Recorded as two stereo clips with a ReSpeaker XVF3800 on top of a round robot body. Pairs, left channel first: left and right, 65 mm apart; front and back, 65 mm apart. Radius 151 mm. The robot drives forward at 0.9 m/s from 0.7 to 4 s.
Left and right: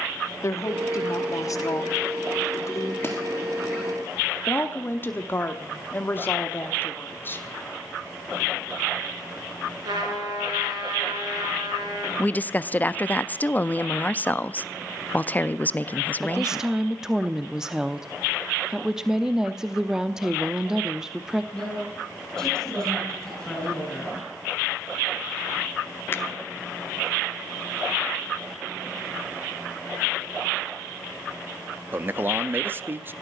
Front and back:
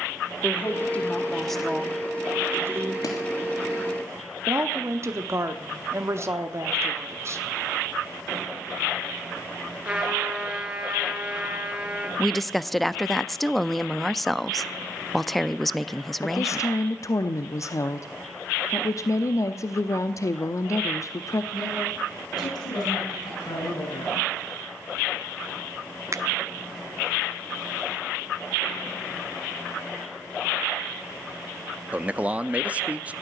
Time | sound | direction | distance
0.4 | a woman speaking | 55° left | 1.7 m
3.0 | chopping | 30° left | 3 m
4.5 | a woman speaking | 145° left | 1.1 m
9.8 | a trumpet | 105° right | 3.5 m
12.2 | a woman speaking | 85° left | 0.7 m
16.2 | a woman speaking | 10° right | 0.9 m
21.5 | a woman speaking | 10° left | 7 m
26.1 | a finger snap | 145° left | 1.0 m
31.9 | a man speaking | 125° right | 0.8 m